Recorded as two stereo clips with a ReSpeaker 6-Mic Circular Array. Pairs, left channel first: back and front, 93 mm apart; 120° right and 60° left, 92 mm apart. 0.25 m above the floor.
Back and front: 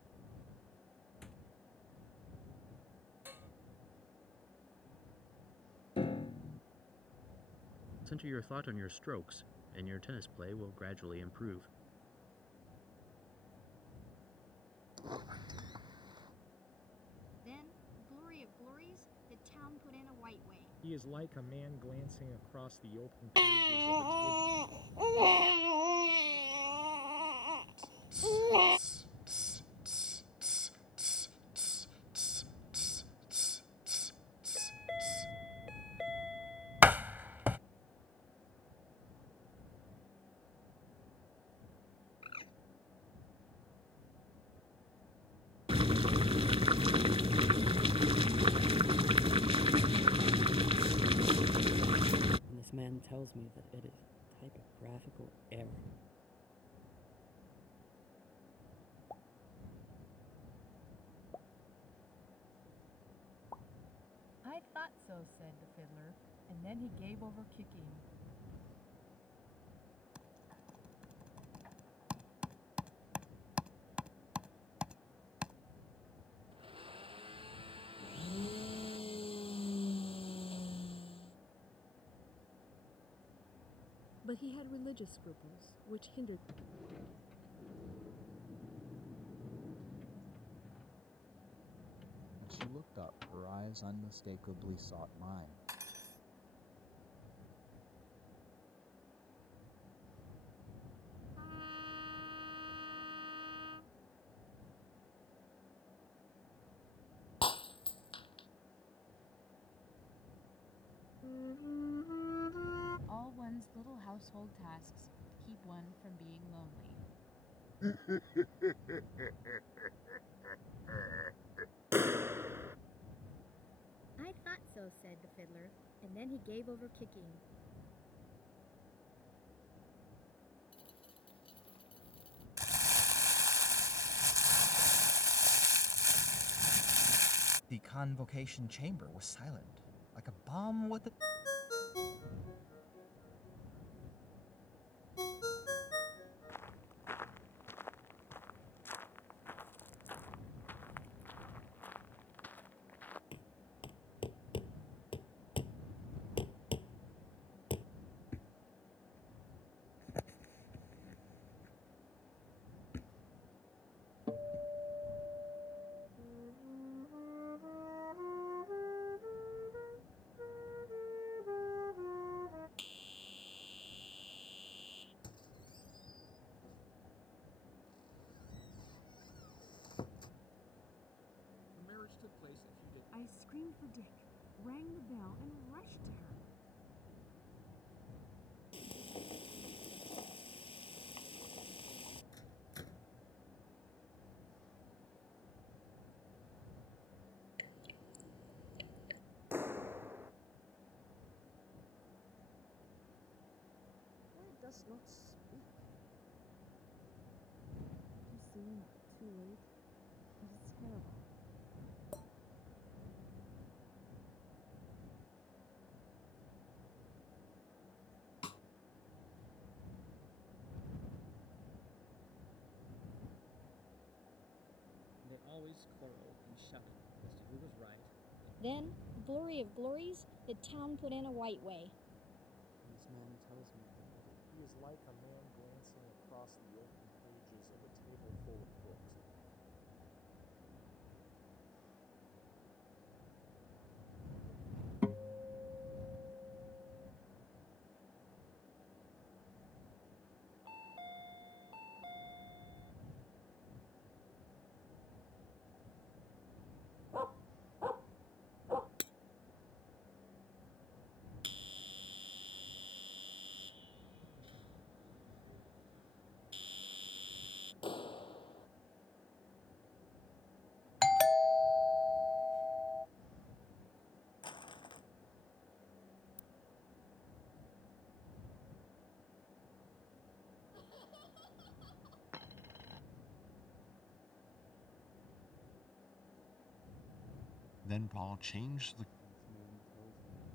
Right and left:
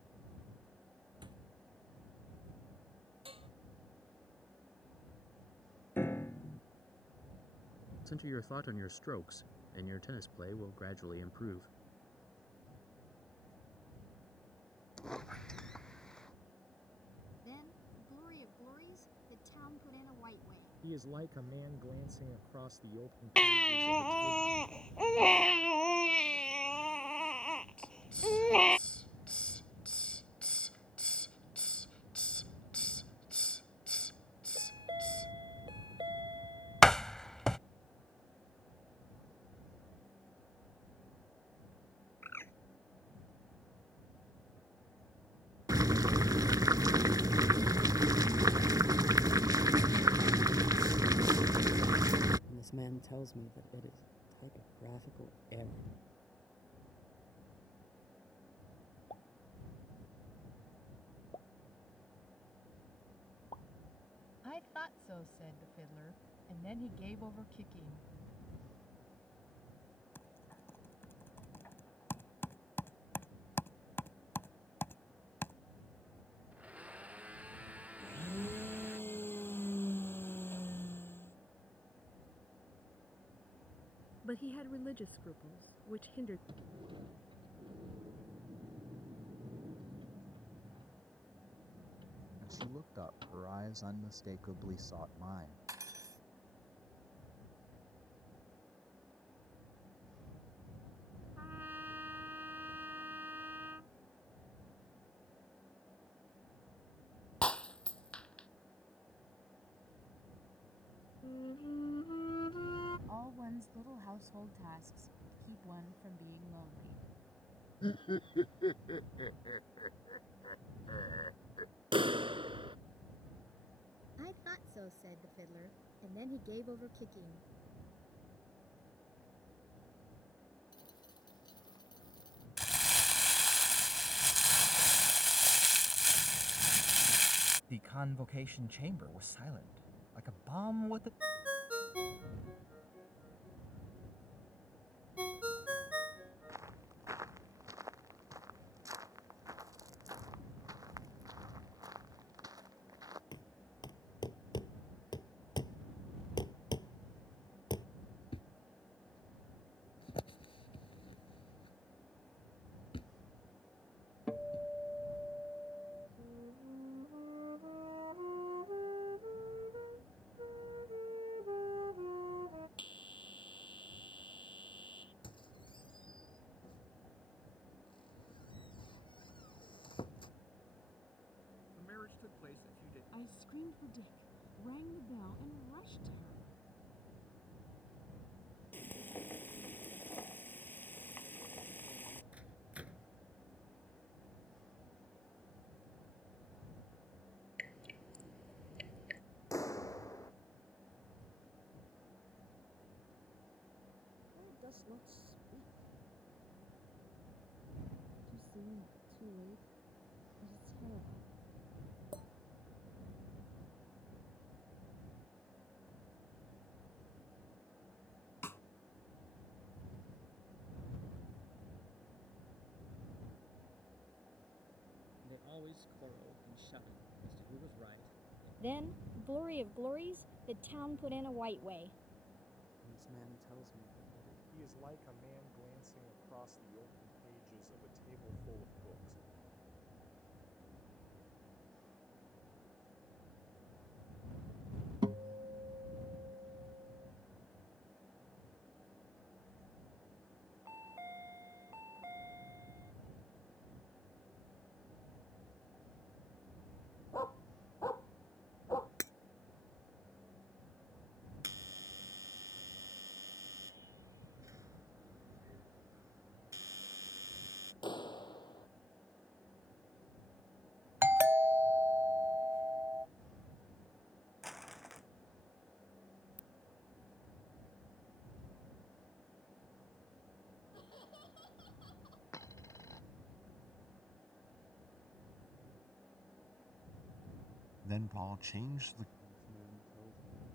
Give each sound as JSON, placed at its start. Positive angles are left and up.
{"t": 1.2, "sound": "a squeak", "azimuth_deg": 95}
{"t": 3.2, "sound": "dishes clattering", "azimuth_deg": 70}
{"t": 6.0, "sound": "a piano", "azimuth_deg": 175}
{"t": 8.1, "sound": "a man speaking", "azimuth_deg": -75}
{"t": 15.0, "sound": "a squeak", "azimuth_deg": -40}
{"t": 17.4, "sound": "a woman speaking", "azimuth_deg": -80}
{"t": 20.8, "sound": "a man speaking", "azimuth_deg": 100}
{"t": 23.4, "sound": "a baby crying", "azimuth_deg": -40}
{"t": 27.8, "sound": "a hiss", "azimuth_deg": -65}
{"t": 34.5, "sound": "a chime", "azimuth_deg": 85}
{"t": 36.8, "sound": "a door slam", "azimuth_deg": -45}
{"t": 42.2, "sound": "a bird", "azimuth_deg": 175}
{"t": 45.7, "sound": "boiling", "azimuth_deg": 10}
{"t": 52.5, "sound": "a man speaking", "azimuth_deg": -70}
{"t": 59.1, "sound": "a pop", "azimuth_deg": -120}
{"t": 64.4, "sound": "a woman speaking", "azimuth_deg": -50}
{"t": 70.2, "sound": "typing on a keyboard", "azimuth_deg": -70}
{"t": 76.5, "sound": "a blender", "azimuth_deg": -15}
{"t": 78.0, "sound": "a blender", "azimuth_deg": 175}
{"t": 84.2, "sound": "a woman speaking", "azimuth_deg": 170}
{"t": 86.5, "sound": "a sliding door", "azimuth_deg": 85}
{"t": 92.4, "sound": "a man speaking", "azimuth_deg": 10}
{"t": 95.7, "sound": "cutlery clinking", "azimuth_deg": 35}
{"t": 101.4, "sound": "a trumpet", "azimuth_deg": -5}
{"t": 107.4, "sound": "breaking glass", "azimuth_deg": 160}
{"t": 111.2, "sound": "a flute", "azimuth_deg": -135}
{"t": 113.1, "sound": "a woman speaking", "azimuth_deg": 105}
{"t": 117.8, "sound": "laughter", "azimuth_deg": -130}
{"t": 121.9, "sound": "a clap", "azimuth_deg": 60}
{"t": 124.2, "sound": "a woman speaking", "azimuth_deg": 110}
{"t": 130.7, "sound": "a dropped coin", "azimuth_deg": -160}
{"t": 132.6, "sound": "crumpling", "azimuth_deg": -30}
{"t": 137.7, "sound": "a man speaking", "azimuth_deg": 80}
{"t": 141.2, "sound": "a ringtone", "azimuth_deg": 135}
{"t": 146.5, "sound": "footsteps", "azimuth_deg": 115}
{"t": 153.3, "sound": "knocking", "azimuth_deg": -160}
{"t": 158.3, "sound": "a thud", "azimuth_deg": -115}
{"t": 164.3, "sound": "a guitar", "azimuth_deg": -35}
{"t": 166.2, "sound": "a flute", "azimuth_deg": 50}
{"t": 172.8, "sound": "a bell", "azimuth_deg": -90}
{"t": 175.2, "sound": "a squeak", "azimuth_deg": -145}
{"t": 181.8, "sound": "a man speaking", "azimuth_deg": 170}
{"t": 183.1, "sound": "a woman speaking", "azimuth_deg": -125}
{"t": 188.7, "sound": "frying", "azimuth_deg": 170}
{"t": 192.3, "sound": "a microwave", "azimuth_deg": 135}
{"t": 197.6, "sound": "dripping", "azimuth_deg": 160}
{"t": 199.5, "sound": "a clap", "azimuth_deg": -65}
{"t": 204.3, "sound": "a woman speaking", "azimuth_deg": 55}
{"t": 208.3, "sound": "a woman speaking", "azimuth_deg": 65}
{"t": 212.1, "sound": "a clink", "azimuth_deg": 90}
{"t": 218.4, "sound": "a snare drum", "azimuth_deg": 180}
{"t": 225.2, "sound": "a man speaking", "azimuth_deg": 30}
{"t": 228.6, "sound": "a woman speaking", "azimuth_deg": -10}
{"t": 232.8, "sound": "a man speaking", "azimuth_deg": -30}
{"t": 234.5, "sound": "a man speaking", "azimuth_deg": 145}
{"t": 238.2, "sound": "an explosion", "azimuth_deg": -5}
{"t": 245.0, "sound": "a guitar", "azimuth_deg": 65}
{"t": 250.7, "sound": "a chime", "azimuth_deg": 5}
{"t": 257.1, "sound": "a dog barking", "azimuth_deg": -65}
{"t": 259.0, "sound": "breaking glass", "azimuth_deg": -175}
{"t": 261.4, "sound": "a bell", "azimuth_deg": 5}
{"t": 267.8, "sound": "a clap", "azimuth_deg": -155}
{"t": 271.0, "sound": "a doorbell", "azimuth_deg": 95}
{"t": 274.4, "sound": "crumpling", "azimuth_deg": 145}
{"t": 276.4, "sound": "a ringtone", "azimuth_deg": -15}
{"t": 280.7, "sound": "laughter", "azimuth_deg": -150}
{"t": 282.3, "sound": "a dropped coin", "azimuth_deg": -65}
{"t": 287.8, "sound": "a man speaking", "azimuth_deg": 100}
{"t": 289.2, "sound": "a man speaking", "azimuth_deg": 140}